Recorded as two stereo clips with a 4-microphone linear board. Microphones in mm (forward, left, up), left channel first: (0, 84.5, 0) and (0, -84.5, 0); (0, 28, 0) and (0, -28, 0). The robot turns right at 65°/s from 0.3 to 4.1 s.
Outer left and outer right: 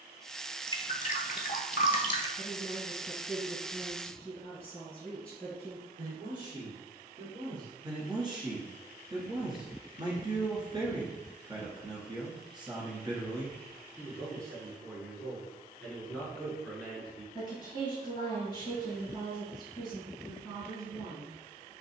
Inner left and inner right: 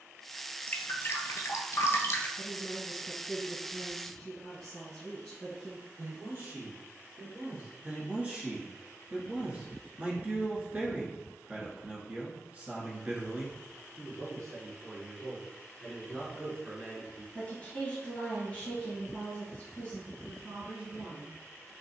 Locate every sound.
0.7 s dripping: 25° left (ahead or behind), 0.5 m; by 2.3 s 35° left (ahead or behind), 0.5 m
2.4 s a woman speaking: 55° left, 1.6 m; by 5.9 s 165° left, 1.6 m
6.0 s a man speaking: 30° right (ahead or behind), 1.5 m
7.8 s a man speaking: 30° right (ahead or behind), 1.3 m
14.0 s a man speaking: 5° left (ahead or behind), 1.2 m
17.4 s a woman speaking: 25° left (ahead or behind), 1.6 m
20.2 s a woman speaking: 20° right (ahead or behind), 1.3 m